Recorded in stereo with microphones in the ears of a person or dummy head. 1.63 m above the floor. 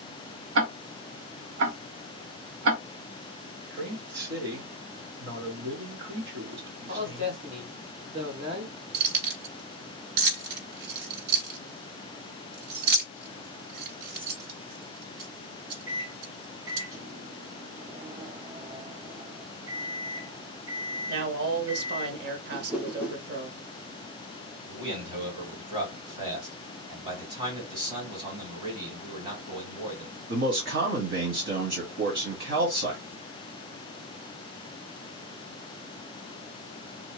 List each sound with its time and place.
0.6 s ticking: 75° right (ahead or behind), 1.1 m
3.7 s a man speaking: 60° right (ahead or behind), 1.3 m
6.9 s a man speaking: 35° right (ahead or behind), 1.6 m
8.9 s keys jangling: 60° right (ahead or behind), 1.4 m
15.9 s a microwave: 15° right (ahead or behind), 0.5 m
21.1 s a woman speaking: 70° right (ahead or behind), 0.9 m
22.5 s a whoosh: 5° right (ahead or behind), 0.8 m
24.7 s a man speaking: 25° right (ahead or behind), 2.5 m
30.3 s a man speaking: 60° right (ahead or behind), 1.5 m